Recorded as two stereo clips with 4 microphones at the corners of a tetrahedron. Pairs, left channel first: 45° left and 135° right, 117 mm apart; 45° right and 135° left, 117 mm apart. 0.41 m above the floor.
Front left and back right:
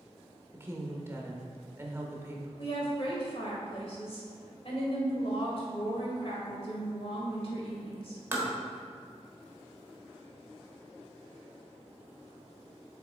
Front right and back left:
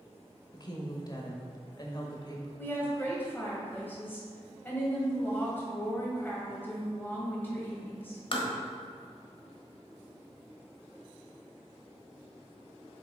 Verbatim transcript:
The king looked at him and held the paper. We have great fireplaces, and in them logs roar and crackle during long winter evenings.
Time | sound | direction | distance
0.5 | a woman speaking | 75° right | 1.0 m
2.6 | a woman speaking | 25° left | 1.9 m
8.3 | tapping | 65° right | 1.2 m